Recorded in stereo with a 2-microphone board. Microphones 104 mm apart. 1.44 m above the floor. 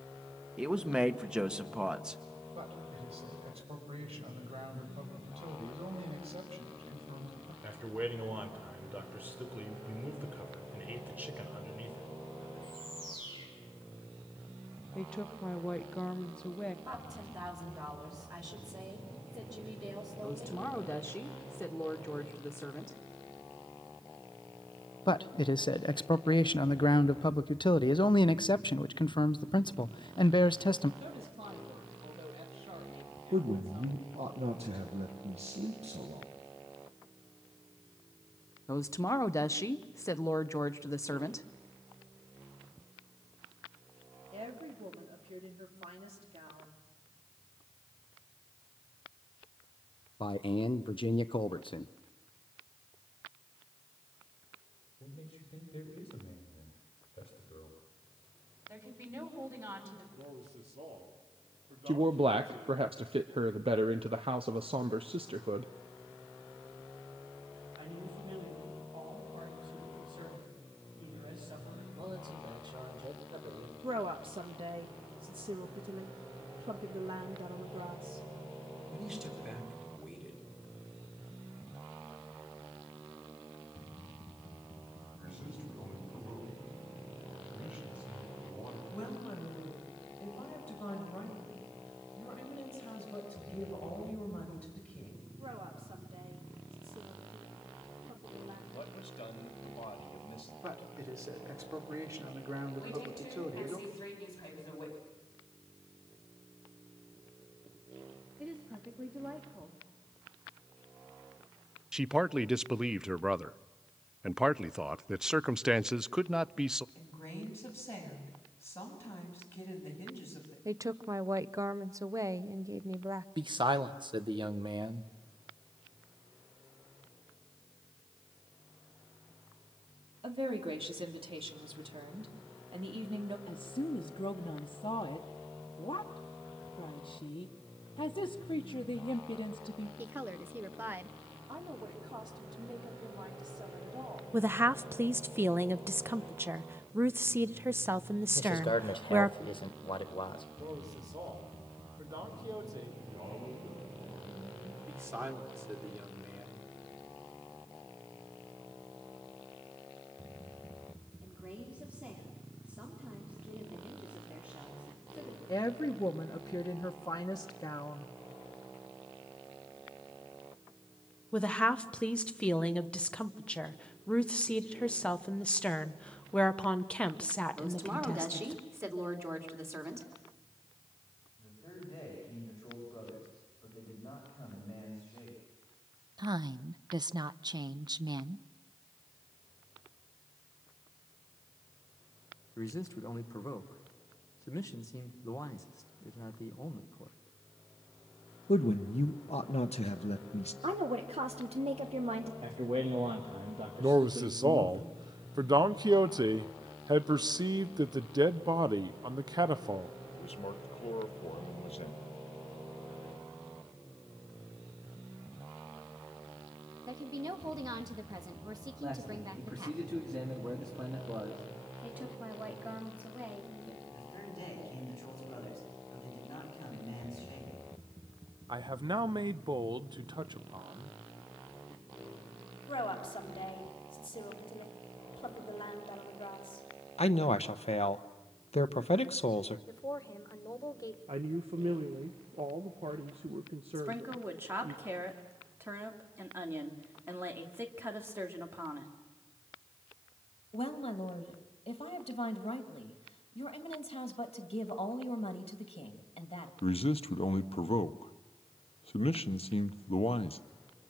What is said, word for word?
It was made for Joseph Potts. But his expropriation on the ground of public utility is only an exception. After waiting a long time, Doctor Stickley removed the cover and ate the chicken underneath it. They took my white garments away. About ten thousand dollars, I should say, said Judy Dale slowly. Goes tomorrow, does she? Said Lord George to the servant. But, it is said, expropriation on the ground of public utility is only an exception which confirms the principle and bears testimony. Good women ought not to have let me sleep so long. Goes tomorrow, does she? Said Lord George to the servant. Every woman appeared in her finest gown. By Anne Virginia Culbertson. What makes you think there is a man then? Asked the girl. There can be no holding on to the... Nor was this all. She wore black, perhaps to fit her the better into the house of a somber sisterhood. Are you familiar with all parties who are concerned, either as sufferer? Well, it's a bad charge. Grow up someday, said Cyril bitterly, plumping the lamb down on the grass. When he stepped back, waited. Well, my lord, if I have divined rightly, your eminence has but to give all your money to the king. Grow up someday, said Cyril. What was done with the body of Miss? But it is said expropriation on the ground of public utility. I see three newspapers a week. It is perfectly delightful. She partly disbelieved her brother, and partly thought that circumstances could not be so. And grains of sand sometimes get in the hinges of the... They took my white garments away and gave me black. Be silent, said the young man. A very gracious invitation was returned, and the evening no... As soon as Grognon saw it, "What?" cried she. "Has this creature the impudence to be..." He colored as he replied, "I know what it cost you to make up your mind to sell it all." With a half-pleased feeling of discomfiture, Ruth seated herself in the stern. Missus Gardner's health isn't what it was. What was this all? For Don Quixote, be silent, said the young man. And grains of sand sometimes get in the hinges of their shells. Every woman appeared in her finest gown. With a half-pleased feeling of discomfiture, Ruth seated herself in the stern, whereupon Kemp sat in the tomorrow, does she? Said Lord George to the servant. The third day came the Troll's brothers, but they did not come in man's shape. Time does not change men. Resist would only provoke. Submission seemed the wisest, if not the only course. Goodwin, you ought not to have let me... I know what it cost you to make up your mind to... After waiting a long time, Doctor... Nor was this all, for Don Quixote had perceived that the dead body on the catafalque was marked chloroform and was empty. There can be no holding on to the present. We're seeking Lastly, to bring back the past. He proceeded to examine where this planet was. They took my white garments away. The third day came the Troll's brothers, but they did not come in man's shape. I have now made bold to touch upon. Grow up someday, said Cyril bitterly, plucking the lamb down on the grass. I know I shall fail. Their prophetic souls are... Before him, a noble gate... I knew familiarly all the parties who were concerned. Sprinkle with chopped carrot, turnip, and onion, and lay a thick cut of sturgeon upon it. Well, my lord, if I have divined rightly, your eminence has but to give all your money to the king, and that... Resist would only provoke. Submission seemed the wisest.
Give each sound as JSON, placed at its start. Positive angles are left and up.
{"t": 0.6, "sound": "a man speaking", "side_deg": -10, "distance_m": 1.3}
{"t": 2.5, "sound": "a man speaking", "side_deg": -70, "distance_m": 6.5}
{"t": 7.6, "sound": "a man speaking", "side_deg": -15, "distance_m": 4.0}
{"t": 12.6, "sound": "a bird", "side_deg": 40, "distance_m": 6.5}
{"t": 14.9, "sound": "a woman speaking", "side_deg": 10, "distance_m": 0.9}
{"t": 16.9, "sound": "a woman speaking", "side_deg": -40, "distance_m": 5.0}
{"t": 20.2, "sound": "a woman speaking", "side_deg": 5, "distance_m": 1.6}
{"t": 25.1, "sound": "a man speaking", "side_deg": 50, "distance_m": 0.7}
{"t": 31.0, "sound": "a woman speaking", "side_deg": -70, "distance_m": 2.5}
{"t": 33.3, "sound": "a man speaking", "side_deg": -80, "distance_m": 1.6}
{"t": 38.7, "sound": "a woman speaking", "side_deg": 30, "distance_m": 0.9}
{"t": 44.3, "sound": "a woman speaking", "side_deg": -80, "distance_m": 3.5}
{"t": 50.2, "sound": "a man speaking", "side_deg": 55, "distance_m": 0.7}
{"t": 55.0, "sound": "a man speaking", "side_deg": 55, "distance_m": 4.0}
{"t": 58.7, "sound": "a woman speaking", "side_deg": -30, "distance_m": 6.0}
{"t": 60.1, "sound": "a man speaking", "side_deg": -85, "distance_m": 4.0}
{"t": 61.9, "sound": "a man speaking", "side_deg": -60, "distance_m": 0.8}
{"t": 67.8, "sound": "a man speaking", "side_deg": -50, "distance_m": 9.5}
{"t": 71.9, "sound": "a man speaking", "side_deg": -45, "distance_m": 4.5}
{"t": 73.8, "sound": "a woman speaking", "side_deg": -55, "distance_m": 1.2}
{"t": 78.9, "sound": "a man speaking", "side_deg": -5, "distance_m": 5.0}
{"t": 85.2, "sound": "a man speaking", "side_deg": -10, "distance_m": 7.5}
{"t": 88.9, "sound": "a woman speaking", "side_deg": 15, "distance_m": 7.5}
{"t": 95.4, "sound": "a woman speaking", "side_deg": -60, "distance_m": 3.0}
{"t": 98.7, "sound": "a man speaking", "side_deg": 60, "distance_m": 3.0}
{"t": 100.6, "sound": "a man speaking", "side_deg": -30, "distance_m": 3.0}
{"t": 102.8, "sound": "a woman speaking", "side_deg": 35, "distance_m": 10.0}
{"t": 108.4, "sound": "a woman speaking", "side_deg": -10, "distance_m": 2.5}
{"t": 111.9, "sound": "a man speaking", "side_deg": -5, "distance_m": 0.5}
{"t": 117.0, "sound": "a woman speaking", "side_deg": 25, "distance_m": 7.5}
{"t": 120.7, "sound": "a woman speaking", "side_deg": -30, "distance_m": 0.7}
{"t": 123.4, "sound": "a man speaking", "side_deg": -45, "distance_m": 1.3}
{"t": 130.2, "sound": "a woman speaking", "side_deg": -60, "distance_m": 3.0}
{"t": 133.5, "sound": "a woman speaking", "side_deg": 50, "distance_m": 1.0}
{"t": 140.0, "sound": "a woman speaking", "side_deg": -20, "distance_m": 0.9}
{"t": 141.5, "sound": "a woman speaking", "side_deg": -45, "distance_m": 4.0}
{"t": 144.3, "sound": "a woman speaking", "side_deg": -20, "distance_m": 0.6}
{"t": 148.3, "sound": "a man speaking", "side_deg": 50, "distance_m": 1.3}
{"t": 150.6, "sound": "a man speaking", "side_deg": -35, "distance_m": 4.5}
{"t": 153.1, "sound": "a man speaking", "side_deg": -45, "distance_m": 8.5}
{"t": 154.9, "sound": "a man speaking", "side_deg": -25, "distance_m": 3.0}
{"t": 161.2, "sound": "a woman speaking", "side_deg": -15, "distance_m": 4.0}
{"t": 165.5, "sound": "a woman speaking", "side_deg": 30, "distance_m": 1.1}
{"t": 171.3, "sound": "a woman speaking", "side_deg": 10, "distance_m": 1.1}
{"t": 177.6, "sound": "a woman speaking", "side_deg": -25, "distance_m": 3.5}
{"t": 181.4, "sound": "a man speaking", "side_deg": 30, "distance_m": 7.0}
{"t": 186.2, "sound": "a woman speaking", "side_deg": -40, "distance_m": 0.6}
{"t": 192.6, "sound": "a man speaking", "side_deg": 30, "distance_m": 1.6}
{"t": 198.5, "sound": "a man speaking", "side_deg": 85, "distance_m": 0.9}
{"t": 200.6, "sound": "a woman speaking", "side_deg": -75, "distance_m": 1.2}
{"t": 202.4, "sound": "a man speaking", "side_deg": -75, "distance_m": 2.0}
{"t": 203.8, "sound": "a man speaking", "side_deg": -40, "distance_m": 0.8}
{"t": 210.1, "sound": "a man speaking", "side_deg": 70, "distance_m": 1.4}
{"t": 216.9, "sound": "a woman speaking", "side_deg": -35, "distance_m": 1.9}
{"t": 218.8, "sound": "a man speaking", "side_deg": -40, "distance_m": 3.5}
{"t": 221.8, "sound": "a woman speaking", "side_deg": -15, "distance_m": 3.5}
{"t": 223.9, "sound": "a man speaking", "side_deg": 35, "distance_m": 9.5}
{"t": 228.5, "sound": "a man speaking", "side_deg": -45, "distance_m": 0.7}
{"t": 232.7, "sound": "a woman speaking", "side_deg": 55, "distance_m": 3.5}
{"t": 237.0, "sound": "a man speaking", "side_deg": 80, "distance_m": 0.9}
{"t": 239.7, "sound": "a woman speaking", "side_deg": 30, "distance_m": 1.3}
{"t": 241.1, "sound": "a man speaking", "side_deg": -70, "distance_m": 1.1}
{"t": 243.8, "sound": "a woman speaking", "side_deg": -25, "distance_m": 2.5}
{"t": 250.5, "sound": "a woman speaking", "side_deg": 65, "distance_m": 2.5}
{"t": 256.6, "sound": "a man speaking", "side_deg": 70, "distance_m": 0.9}